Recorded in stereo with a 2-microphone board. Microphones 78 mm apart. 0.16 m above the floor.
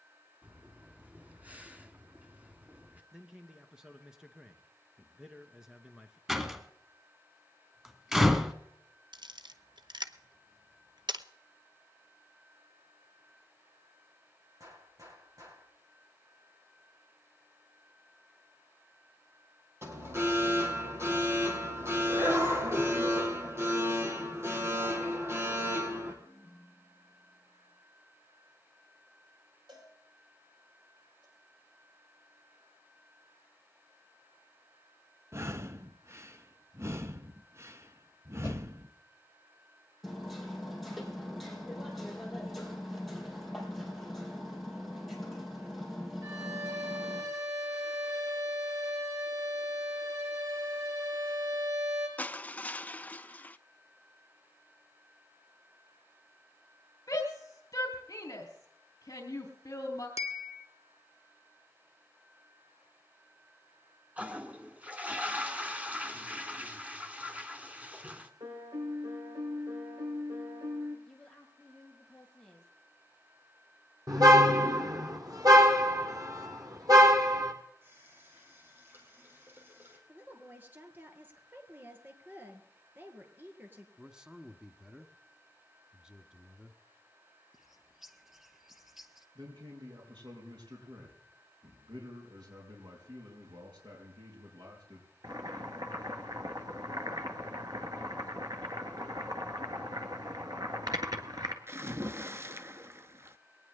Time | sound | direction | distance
0.4 | breathing | 20° right (ahead or behind) | 1.2 m
3.1 | a man speaking | 10° right (ahead or behind) | 2 m
6.3 | a door slam | 5° right (ahead or behind) | 1.6 m
9.1 | a camera shutter | 75° right (ahead or behind) | 0.8 m
14.6 | a gunshot | 50° right (ahead or behind) | 4.5 m
19.8 | an alarm | 35° right (ahead or behind) | 3.5 m
26.2 | a ringtone | 35° left (ahead or behind) | 4 m
29.7 | a cowbell | 80° right | 7.5 m
35.3 | breathing | 35° right (ahead or behind) | 0.8 m
38.4 | a door slam | 45° left (ahead or behind) | 3.5 m
40.0 | hammering | 5° right (ahead or behind) | 5.5 m
46.2 | a violin | 60° right (ahead or behind) | 6.5 m
52.2 | crushing | 20° left (ahead or behind) | 0.5 m
57.1 | a shout | 50° left (ahead or behind) | 3.5 m
60.2 | a bell | 40° right (ahead or behind) | 1.1 m
64.2 | a toilet flushing | 20° right (ahead or behind) | 1.5 m
68.4 | a piano | 75° right (ahead or behind) | 5 m
71.1 | a woman speaking | 5° left (ahead or behind) | 5.5 m
74.1 | a car horn | 50° right (ahead or behind) | 2.5 m
77.8 | a running tap | 30° right (ahead or behind) | 4 m
80.1 | a woman speaking | 25° right (ahead or behind) | 3.5 m
84.0 | a man speaking | 10° right (ahead or behind) | 1.1 m
87.5 | a bird | 5° right (ahead or behind) | 1.4 m
89.3 | a man speaking | 70° right (ahead or behind) | 5.5 m
95.2 | boiling | 55° right (ahead or behind) | 1.8 m
101.7 | a splash | 30° right (ahead or behind) | 0.7 m